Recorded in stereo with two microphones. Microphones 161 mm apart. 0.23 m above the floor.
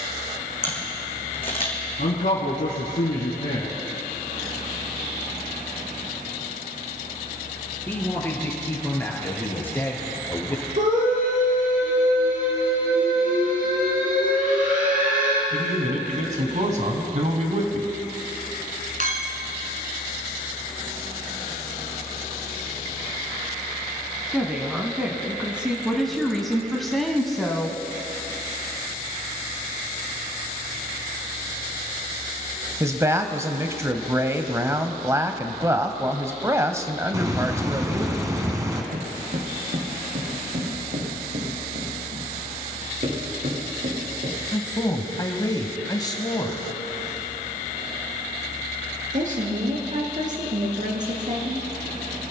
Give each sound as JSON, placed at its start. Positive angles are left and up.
{"t": 0.6, "sound": "a camera shutter", "side_deg": 35, "distance_m": 3.0}
{"t": 2.0, "sound": "a man speaking", "side_deg": 65, "distance_m": 2.5}
{"t": 7.9, "sound": "a man speaking", "side_deg": 15, "distance_m": 3.5}
{"t": 10.8, "sound": "a scream", "side_deg": -55, "distance_m": 4.5}
{"t": 15.5, "sound": "a man speaking", "side_deg": -50, "distance_m": 2.5}
{"t": 19.0, "sound": "a clink", "side_deg": -60, "distance_m": 1.4}
{"t": 24.3, "sound": "a woman speaking", "side_deg": -5, "distance_m": 1.5}
{"t": 25.9, "sound": "a woman speaking", "side_deg": 0, "distance_m": 1.4}
{"t": 32.8, "sound": "a man speaking", "side_deg": -20, "distance_m": 0.9}
{"t": 37.1, "sound": "a hiss", "side_deg": -20, "distance_m": 1.6}
{"t": 38.9, "sound": "footsteps", "side_deg": -55, "distance_m": 2.5}
{"t": 44.5, "sound": "a man speaking", "side_deg": 25, "distance_m": 1.3}
{"t": 49.1, "sound": "a woman speaking", "side_deg": -50, "distance_m": 3.5}